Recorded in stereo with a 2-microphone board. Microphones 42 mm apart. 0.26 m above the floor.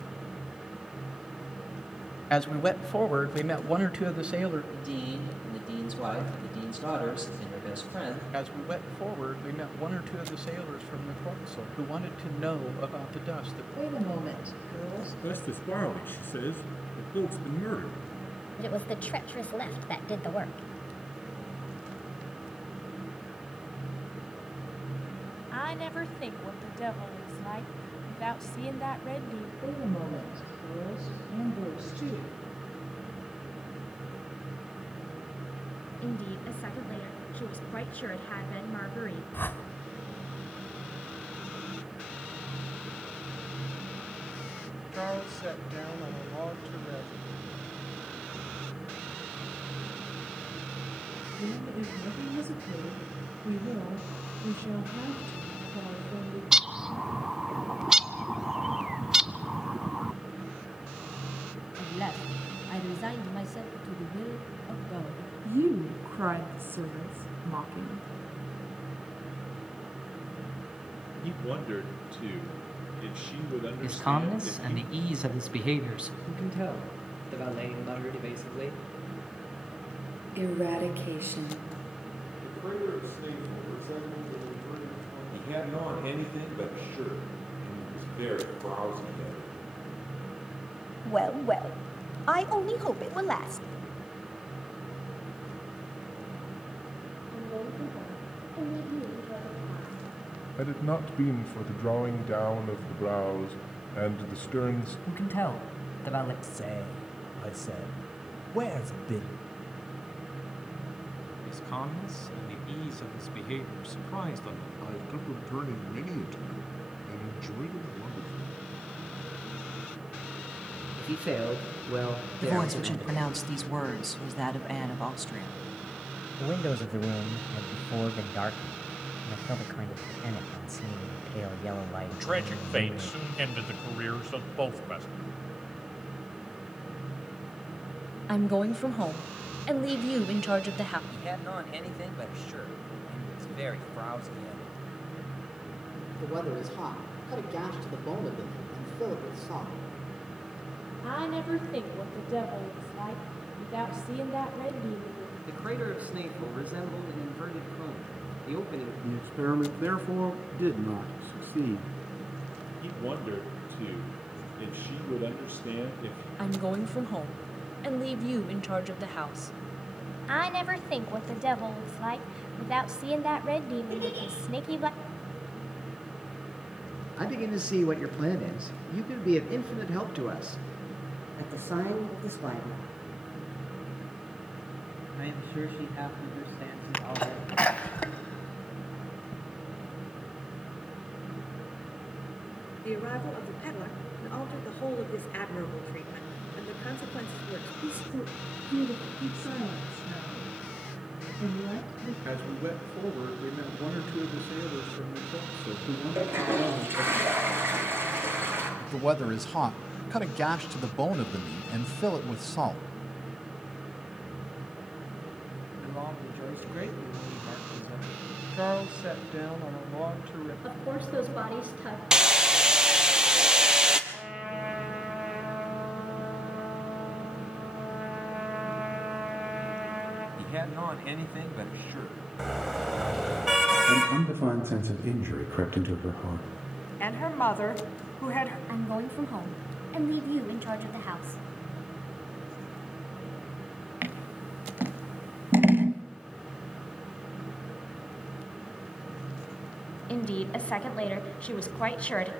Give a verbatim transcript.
As we went forward, we met one or two of the sailors. The dean and the dean's wife and the dean's daughters and their best friend. As we went forward, we met one or two of the sailors from the forecastle who wanted to know about the dust. Wait a moment, girls. Dust is borrowing, she says. The boat's been murdered. But it was the treacherous left that did the work. I never think what the devil is like without seeing that red deer. Wait a moment, girls, and boys too. Indeed, a second later, she was quite sure it had been Marguerite. Charles sat down on a log to rest. Then, if nothing has occurred, we will, we shall have to call for the... At last, I resigned myself to the will of God. You, cried the servants, mocking. He wondered, too, if she would understand. His calmness and the ease of his behaviors. Who can tell? The valet muttered evasively. Eradication. The prayer of Snaefell resembled the inverted twenty. He hadn't on anything but a shirt, and he was very frowsy headed. Well, well, I only hope it will last. Had it not been for the drawing down of the brows and the stern... Who can tell? The valet. Say, I said, where's Billy? His calmness and the ease of his behavior surprised them. I've come from turning many a time and enjoyed it wonderfully. If he failed, well... The voice which had pronounced these words was that of Anne of Austria. The windows of the room had before been darkened, and I felt a kind of panic on seeing the pale yellow light. Tragic fate soon ended the careers of both of us. I'm going from home, and leave you in charge of the house. He hadn't on anything but a shirt, and he was very frowsy headed. The weather is hot. Cut a gash to the bone of it, and fill it with salt. I never think what the devil is like without seeing that red demon. The crater of Snaefell resembled an inverted cone. The opening... The experiment, therefore, did not succeed. He wondered, too, if she would understand if... I'm going from home, and leave you in charge of the house. I never think what the devil is like without seeing that red demon with his snaky black... I begin to see what your plan is. You can be of infinite help to us. At the sign of the spider. I am sure she half understands it already. The arrival of the peddler had altered the whole of this admirable treatment, and the consequences were peaceful. Beautiful, keep silence now. And what? As we went forward, we met one or two of the sailors from the forecastle who wanted to know. The weather is hot. Cut a gash to the bone of the meat and fill it with salt. Long rejoiced greatly when he marked his own. Charles sat down on a log to rest. Of course those bodies touched. He hadn't on anything but a shirt. An undefined sense of injury crept into her heart. And her mother, who had her... I'm going from home, and leave you in charge of the house. Indeed, a second later, she was quite sure it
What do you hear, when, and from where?
2.3 s a man speaking: 15° left (ahead or behind), 1.5 m; by 4.6 s 30° right (ahead or behind), 1.5 m
4.7 s a man speaking: 30° right (ahead or behind), 9 m
8.3 s a man speaking: 15° right (ahead or behind), 0.9 m
13.8 s a woman speaking: 30° right (ahead or behind), 6 m
15.2 s a man speaking: 50° left (ahead or behind), 3.5 m
18.6 s a woman speaking: 35° left (ahead or behind), 1.2 m
25.5 s a woman speaking: 10° left (ahead or behind), 1.3 m
29.6 s a woman speaking: 30° right (ahead or behind), 6 m
36.0 s a woman speaking: 30° left (ahead or behind), 3 m
39.3 s a whoosh: 50° left (ahead or behind), 2.5 m
44.9 s a woman speaking: centre (ahead or behind), 1.3 m
51.3 s a woman speaking: 70° right (ahead or behind), 6 m
56.5 s a bird: 15° right (ahead or behind), 0.6 m
61.8 s a woman speaking: 5° right (ahead or behind), 2 m
65.5 s a woman speaking: 60° right (ahead or behind), 2.5 m
71.2 s a man speaking: 20° right (ahead or behind), 3 m
73.8 s a man speaking: 20° right (ahead or behind), 2 m
76.3 s a man speaking: 30° right (ahead or behind), 5.5 m
80.3 s a woman speaking: 60° right (ahead or behind), 4.5 m
82.4 s a man speaking: 80° right, 9 m
85.3 s a man speaking: 50° right (ahead or behind), 8.5 m
91.0 s a woman speaking: 15° left (ahead or behind), 1.1 m
97.3 s a woman speaking: 40° right (ahead or behind), 8 m
100.6 s a man speaking: 25° left (ahead or behind), 1.1 m
105.1 s a man speaking: 55° left (ahead or behind), 2 m
106.4 s a man speaking: centre (ahead or behind), 1.3 m
111.5 s a man speaking: 10° left (ahead or behind), 2.5 m
114.8 s a man speaking: 5° left (ahead or behind), 2.5 m
121.0 s a man speaking: 30° right (ahead or behind), 3 m
122.4 s a woman speaking: centre (ahead or behind), 2 m
126.4 s a man speaking: 10° left (ahead or behind), 1.0 m
132.1 s a man speaking: 5° right (ahead or behind), 1.6 m
138.3 s a woman speaking: 5° right (ahead or behind), 1.1 m
141.1 s a man speaking: 10° right (ahead or behind), 1.5 m
146.1 s a man speaking: 20° right (ahead or behind), 8.5 m
151.0 s a woman speaking: 20° right (ahead or behind), 7.5 m
155.5 s a man speaking: 35° right (ahead or behind), 3 m
159.0 s a man speaking: 50° right (ahead or behind), 2.5 m
162.8 s a man speaking: 55° right (ahead or behind), 5 m
166.4 s a woman speaking: centre (ahead or behind), 1.1 m
170.3 s a woman speaking: 20° right (ahead or behind), 1.6 m
173.9 s a giggle: 60° right (ahead or behind), 7 m
177.2 s a man speaking: 20° right (ahead or behind), 3 m
181.4 s a man speaking: 60° right (ahead or behind), 5.5 m
185.2 s a man speaking: 45° right (ahead or behind), 2.0 m
186.9 s a sneeze: 30° left (ahead or behind), 2 m
192.8 s a woman speaking: 30° left (ahead or behind), 4.5 m
197.8 s a woman speaking: 40° right (ahead or behind), 4.5 m
199.2 s a woman speaking: 25° right (ahead or behind), 3 m
202.2 s a man speaking: 65° right (ahead or behind), 5 m
206.2 s a toilet flushing: 65° right (ahead or behind), 6 m
208.8 s a man speaking: 5° left (ahead or behind), 1.1 m
215.8 s a man speaking: 45° right (ahead or behind), 2 m
218.5 s a woman speaking: 25° right (ahead or behind), 1.5 m
220.6 s a woman speaking: 35° right (ahead or behind), 5 m
222.1 s hammering: 20° right (ahead or behind), 2.0 m
224.1 s a trumpet: 25° right (ahead or behind), 4.5 m
230.4 s a man speaking: 45° right (ahead or behind), 1.8 m
232.4 s a car horn: 10° right (ahead or behind), 6.5 m
233.9 s a man speaking: 70° right (ahead or behind), 6.5 m
237.0 s a woman speaking: 50° left (ahead or behind), 1.9 m
238.7 s a woman speaking: 55° right (ahead or behind), 2.5 m
244.0 s scissors: 50° right (ahead or behind), 1.2 m
250.1 s a woman speaking: 30° left (ahead or behind), 2 m